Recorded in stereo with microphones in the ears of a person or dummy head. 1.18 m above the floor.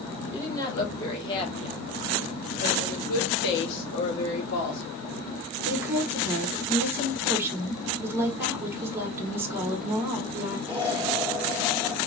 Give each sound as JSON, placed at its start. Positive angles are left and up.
{"t": 0.3, "sound": "a woman speaking", "side_deg": 15, "distance_m": 2.5}
{"t": 5.7, "sound": "a woman speaking", "side_deg": -15, "distance_m": 1.1}
{"t": 10.7, "sound": "an explosion", "side_deg": 10, "distance_m": 2.5}